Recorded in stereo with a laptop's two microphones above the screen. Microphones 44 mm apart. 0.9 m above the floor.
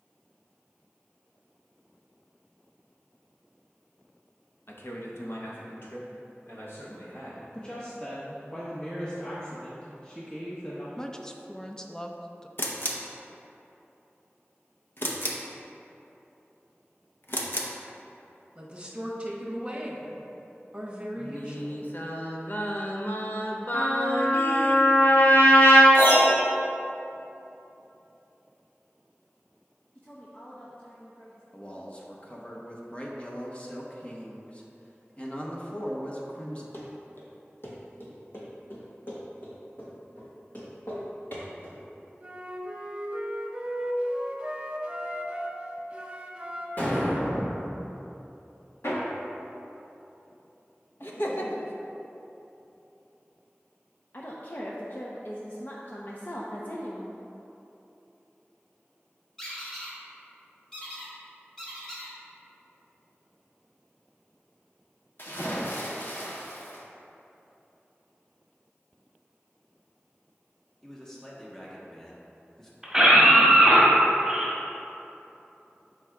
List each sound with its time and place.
4.7 s a man speaking: 55° left (ahead or behind), 0.9 m; by 7.4 s 60° left (ahead or behind), 3.5 m
7.5 s a woman speaking: 25° left (ahead or behind), 1.1 m
11.0 s a woman speaking: 15° left (ahead or behind), 0.5 m
12.6 s a camera shutter: 55° left (ahead or behind), 0.8 m
18.6 s a woman speaking: 25° right (ahead or behind), 1.2 m
21.2 s singing: 45° left (ahead or behind), 0.7 m
23.7 s a trumpet: 60° left (ahead or behind), 1.4 m
25.9 s a piano: 70° left (ahead or behind), 2.5 m
29.9 s a woman speaking: 40° left (ahead or behind), 0.7 m
31.5 s a man speaking: 30° left (ahead or behind), 0.9 m
36.7 s running footsteps: 50° left (ahead or behind), 1.3 m; by 41.8 s 45° left (ahead or behind), 5 m
42.2 s a flute: 25° right (ahead or behind), 0.9 m
46.8 s an explosion: 45° left (ahead or behind), 1.6 m
48.8 s hammering: 70° left (ahead or behind), 1.3 m
51.0 s laughter: 60° left (ahead or behind), 0.9 m
54.1 s a woman speaking: 50° left (ahead or behind), 0.7 m
59.4 s a squeak: 10° left (ahead or behind), 2 m
65.2 s a splash: 55° left (ahead or behind), 0.9 m
70.8 s a man speaking: 10° left (ahead or behind), 1.1 m
72.8 s a scream: 5° right (ahead or behind), 2 m